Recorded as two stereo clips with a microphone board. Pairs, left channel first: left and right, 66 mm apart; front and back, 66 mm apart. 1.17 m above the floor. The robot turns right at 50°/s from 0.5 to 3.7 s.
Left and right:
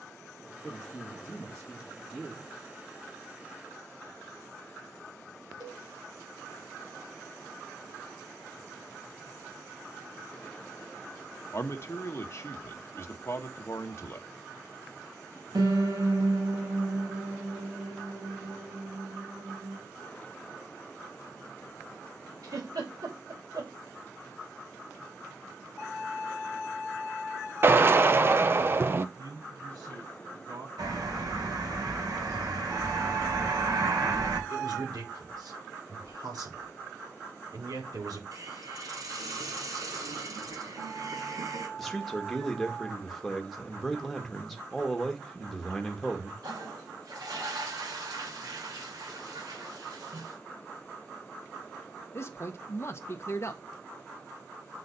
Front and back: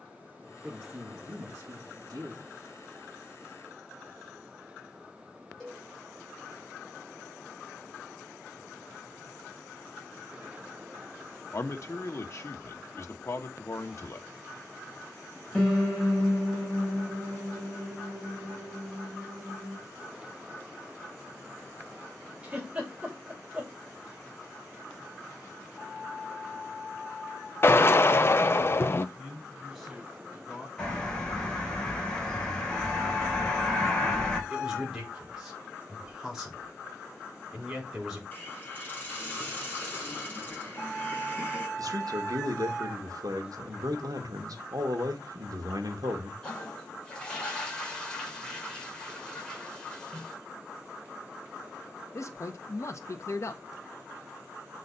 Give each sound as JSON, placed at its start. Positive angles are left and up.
{"t": 0.5, "sound": "a woman speaking", "azimuth_deg": 105, "distance_m": 2.5}
{"t": 5.6, "sound": "a cowbell", "azimuth_deg": -80, "distance_m": 4.5}
{"t": 11.5, "sound": "a man speaking", "azimuth_deg": 40, "distance_m": 1.2}
{"t": 15.5, "sound": "a piano", "azimuth_deg": -75, "distance_m": 4.0}
{"t": 22.4, "sound": "a giggle", "azimuth_deg": -110, "distance_m": 3.0}
{"t": 27.6, "sound": "a drill", "azimuth_deg": -45, "distance_m": 0.7}
{"t": 29.1, "sound": "a man speaking", "azimuth_deg": -90, "distance_m": 6.0}
{"t": 30.8, "sound": "a bird", "azimuth_deg": -80, "distance_m": 3.0}
{"t": 34.5, "sound": "a man speaking", "azimuth_deg": -95, "distance_m": 3.5}
{"t": 38.3, "sound": "a hiss", "azimuth_deg": -65, "distance_m": 6.0}
{"t": 41.8, "sound": "a man speaking", "azimuth_deg": 180, "distance_m": 1.6}
{"t": 46.4, "sound": "a toilet flushing", "azimuth_deg": -75, "distance_m": 2.5}
{"t": 52.1, "sound": "a man speaking", "azimuth_deg": 40, "distance_m": 0.8}